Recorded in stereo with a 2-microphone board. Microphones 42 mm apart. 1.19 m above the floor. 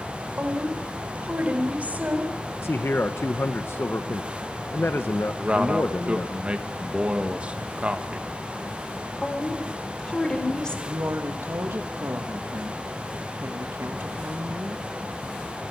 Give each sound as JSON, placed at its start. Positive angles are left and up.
{"t": 0.4, "sound": "a woman speaking", "side_deg": -35, "distance_m": 3.5}
{"t": 2.6, "sound": "a man speaking", "side_deg": 70, "distance_m": 1.0}
{"t": 5.4, "sound": "a man speaking", "side_deg": -30, "distance_m": 1.6}
{"t": 9.2, "sound": "a woman speaking", "side_deg": 20, "distance_m": 4.5}
{"t": 10.8, "sound": "a woman speaking", "side_deg": -80, "distance_m": 1.4}